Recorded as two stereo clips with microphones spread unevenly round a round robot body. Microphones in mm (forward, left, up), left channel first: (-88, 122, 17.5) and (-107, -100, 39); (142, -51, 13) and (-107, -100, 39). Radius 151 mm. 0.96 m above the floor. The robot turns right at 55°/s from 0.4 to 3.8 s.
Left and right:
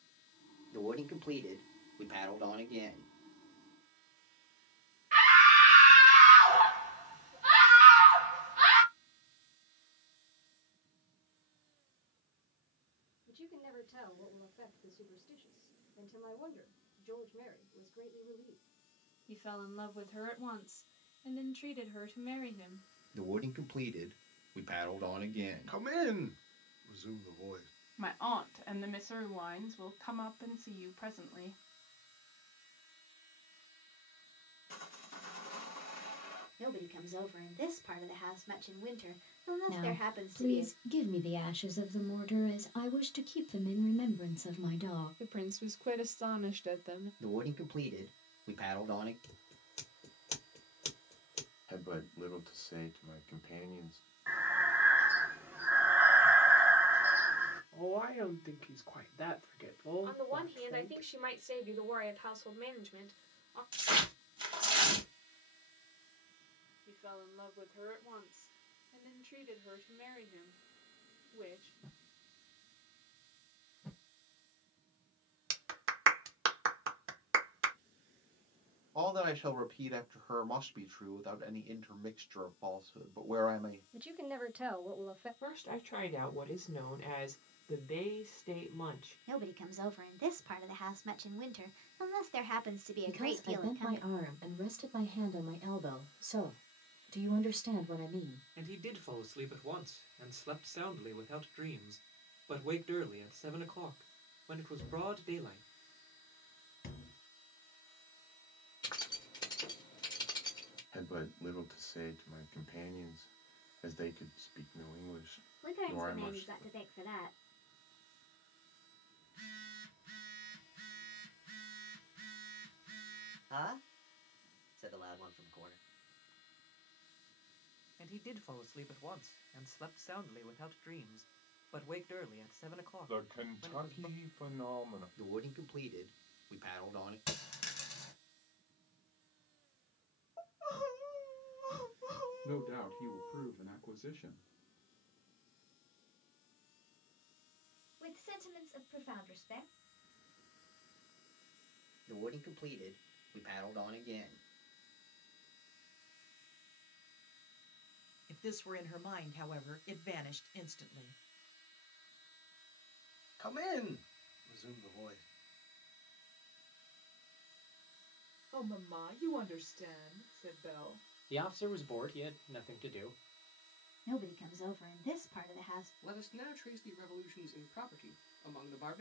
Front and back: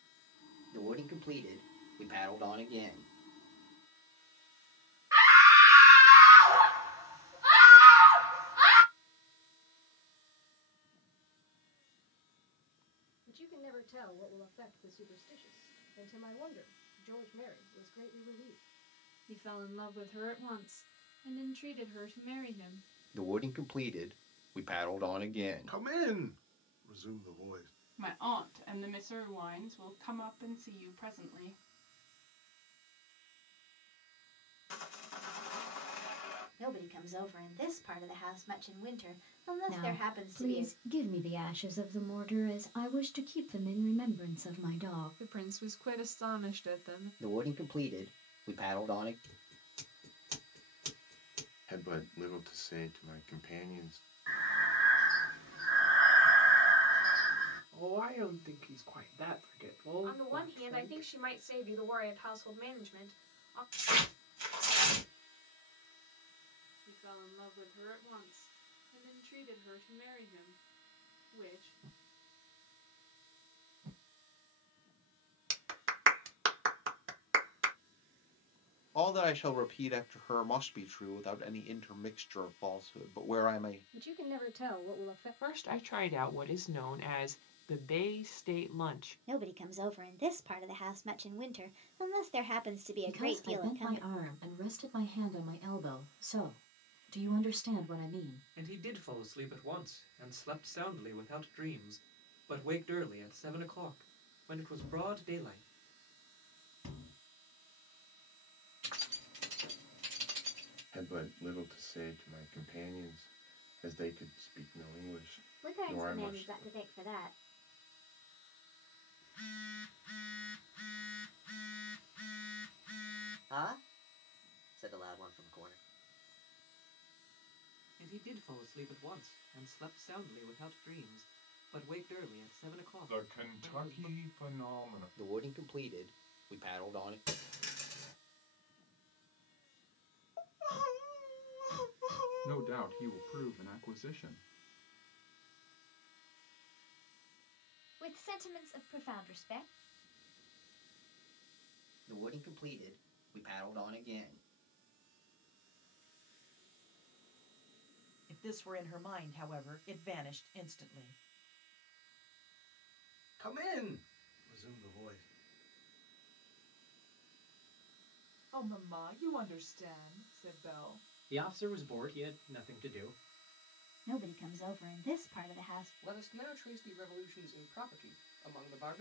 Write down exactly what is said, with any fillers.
The loading completed, we paddled on again. But you can never tell what will affect the superstitious, and to my wonder, George Merry was greatly relieved. He fell in love with her at once, and entreated her to marry him. The wooding completed, we paddled on again. "Come in," resumed the voice. "My aunt and the Miss Irwines will come up and see you presently." Nobody comes over in this part of the house much in winter, unless now, there happens to be a... Please give me the ashes of the mortar, as I wish to keep them in remembrance of my dog. The prince was quite astonished at them. The wooding completed, we paddled on again. Had but little to say to my companions. Oh, I don't think he's quite that forgetful. On the one hand, I think she might save you the worry of household management. He fell in love with her at once, and entreated her to marry him, which... All that I shall repeat after her must be true without any intermixture of falsehood, but where I may... But you can never tell what will affect... First I tried out what is known as the Bay State Lunch. Nobody comes over in this part of the house much in winter, unless there happens to be a because great deal I of company. I bent my arm and rested my hand on my elbow, so... Do you understand what I mean? And he did fall asleep at once, and slept soundly without dreams, but waked early at seven o'clock, when it was broad daylight. Had but little to say to my companions, as they could speak no English. Look at the man you've got to thank for that. Huh? Said the loud one from the corner. And he did fall asleep at once, and slept soundly without dreams, but waked early at seven o'clock. The Kentucky Phenomenon. The wooding completed, we paddled on it. No doubt he will prove an acquisition. With sentiments of profound respect. The wooding completed, we paddled on again. If this were in her mind, however, it vanished instantly. "Come in," resumed the voice. "Oh, Mamma, you understand," said Belle. The officer was bored. He had nothing to do. Nobody comes over in this part of the house. Let us now trace the revolutions in property among the barbarians.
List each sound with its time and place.
0.7 s a man speaking: 145° left, 0.9 m; by 3.1 s 85° right, 0.9 m
5.1 s a scream: 95° right, 0.8 m
13.3 s a woman speaking: 40° left, 0.7 m
19.3 s a woman speaking: 145° left, 1.5 m
23.1 s a man speaking: 75° right, 0.6 m
25.7 s a man speaking: 135° right, 0.8 m
28.0 s a woman speaking: 165° left, 1.2 m
34.7 s sawing: 35° left, 0.6 m
36.6 s a woman speaking: 145° right, 1.2 m
39.7 s a woman speaking: 105° left, 0.7 m
45.2 s a woman speaking: 155° right, 0.5 m
47.2 s a man speaking: 90° right, 0.6 m
49.2 s scissors: 150° left, 1.2 m
51.7 s a man speaking: 30° left, 0.6 m
54.3 s breathing: straight behind, 1.1 m
57.7 s a woman speaking: 140° left, 1.1 m
60.0 s a woman speaking: 155° right, 1.2 m
63.7 s tearing paper: 165° right, 1.2 m
66.9 s a woman speaking: 140° right, 1.2 m
71.8 s a whoosh: 170° left, 0.5 m
75.5 s a clap: 125° right, 0.8 m
79.0 s a man speaking: 30° right, 0.5 m
83.9 s a woman speaking: straight behind, 0.7 m
85.4 s a woman speaking: 25° left, 0.6 m
89.3 s a woman speaking: 100° right, 0.6 m
93.1 s a woman speaking: 145° right, 1.2 m
98.6 s a man speaking: 155° right, 1.2 m
104.8 s a thud: 125° left, 1.3 m
108.8 s keys jangling: 160° left, 1.1 m
110.9 s a man speaking: 145° left, 0.8 m
115.6 s a woman speaking: 120° left, 0.9 m
119.2 s a phone buzzing: 75° right, 0.6 m
123.5 s a man speaking: 100° right, 0.9 m
128.0 s a man speaking: 160° left, 0.7 m
133.1 s a man speaking: 165° right, 1.1 m
135.2 s a man speaking: 100° right, 0.7 m
137.3 s a dropped coin: 150° left, 1.5 m
140.4 s crying: 10° left, 0.6 m
142.4 s a man speaking: 30° left, 0.6 m
148.0 s a woman speaking: 30° left, 0.7 m
152.1 s a man speaking: 140° right, 1.3 m
158.3 s a man speaking: 95° left, 0.6 m
163.4 s a man speaking: 150° left, 1.5 m
168.5 s a woman speaking: 150° right, 1.2 m
171.3 s a man speaking: 140° left, 1.1 m
174.1 s a woman speaking: 145° left, 1.5 m
176.0 s a man speaking: 110° left, 1.2 m